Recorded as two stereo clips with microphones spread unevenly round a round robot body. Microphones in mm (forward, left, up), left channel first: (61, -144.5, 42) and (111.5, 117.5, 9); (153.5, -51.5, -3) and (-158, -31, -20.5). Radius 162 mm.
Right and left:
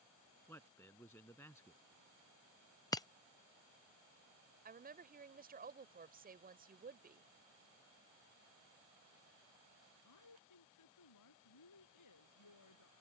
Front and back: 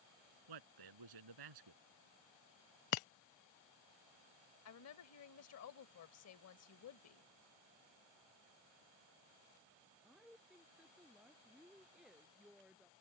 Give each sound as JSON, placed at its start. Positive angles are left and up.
{"t": 0.5, "sound": "a man speaking", "azimuth_deg": 175}
{"t": 2.9, "sound": "breaking glass", "azimuth_deg": -20}
{"t": 4.7, "sound": "a woman speaking", "azimuth_deg": 35}
{"t": 10.0, "sound": "a woman speaking", "azimuth_deg": -95}